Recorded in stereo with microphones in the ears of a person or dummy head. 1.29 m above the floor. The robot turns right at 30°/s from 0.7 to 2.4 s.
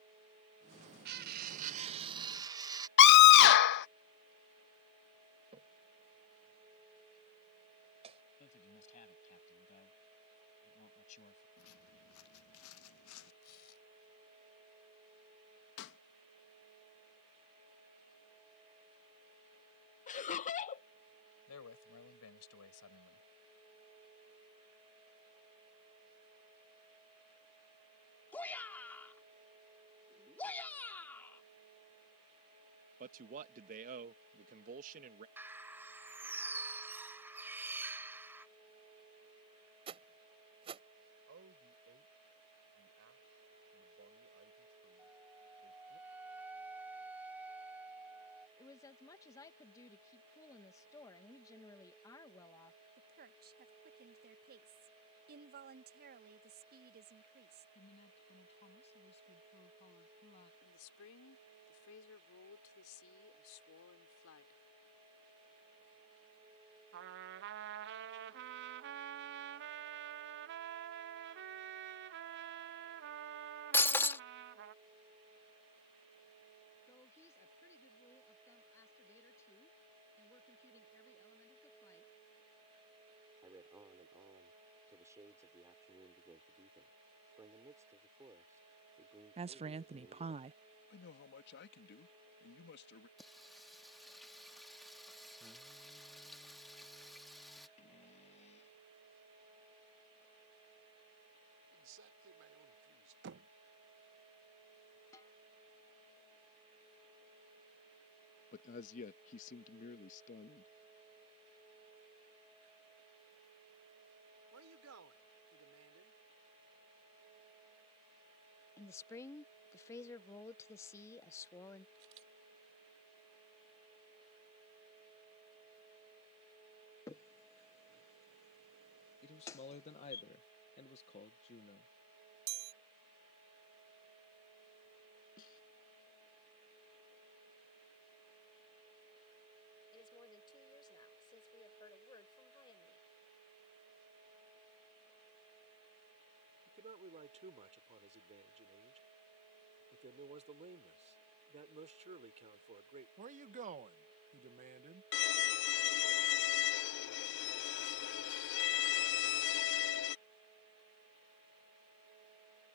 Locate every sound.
1.1 s cutlery clinking: 60° right; by 2.9 s 20° right
3.0 s a scream: 60° left (ahead or behind)
5.5 s a crack: 30° right (ahead or behind)
8.4 s a man speaking: 40° left (ahead or behind)
11.6 s footsteps: 80° left; by 13.3 s 75° left (ahead or behind)
13.4 s tearing paper: 50° left (ahead or behind)
15.8 s a pop: 65° left (ahead or behind)
20.1 s laughter: 40° left (ahead or behind)
21.5 s a man speaking: 85° left
28.3 s a shout: 10° left (ahead or behind)
33.0 s a man speaking: 40° right (ahead or behind)
35.4 s a bird: 10° right (ahead or behind)
39.9 s a whoosh: 25° right (ahead or behind)
41.3 s a man speaking: 60° right (ahead or behind)
45.0 s a flute: 5° right (ahead or behind)
48.6 s a woman speaking: 20° left (ahead or behind)
53.0 s a woman speaking: 50° right (ahead or behind)
57.8 s a woman speaking: 35° left (ahead or behind)
60.6 s a woman speaking: 75° left (ahead or behind)
66.9 s a trumpet: 60° right (ahead or behind)
73.7 s breaking glass: 15° left (ahead or behind)
76.9 s a woman speaking: 15° left (ahead or behind)
83.4 s a man speaking: 15° right (ahead or behind)
89.4 s a woman speaking: 30° right (ahead or behind)
90.9 s a man speaking: 60° left (ahead or behind)
93.2 s singing: 5° left (ahead or behind)
97.8 s a cupboard door: 40° left (ahead or behind)
101.7 s a man speaking: 70° right (ahead or behind)
103.2 s knocking: 60° right (ahead or behind)
105.1 s a snare drum: 20° left (ahead or behind)
108.5 s a man speaking: 40° left (ahead or behind)
114.5 s a man speaking: 85° right
118.8 s a woman speaking: 20° left (ahead or behind)
122.0 s a camera shutter: 70° right (ahead or behind)
127.1 s a crack: 20° left (ahead or behind)
129.2 s a man speaking: 35° left (ahead or behind)
132.5 s a chime: 80° right
135.4 s a snare drum: 50° left (ahead or behind)
139.9 s a woman speaking: 25° left (ahead or behind)
146.7 s a man speaking: 35° right (ahead or behind)
153.2 s a man speaking: 40° right (ahead or behind)
155.1 s a violin: 60° left (ahead or behind)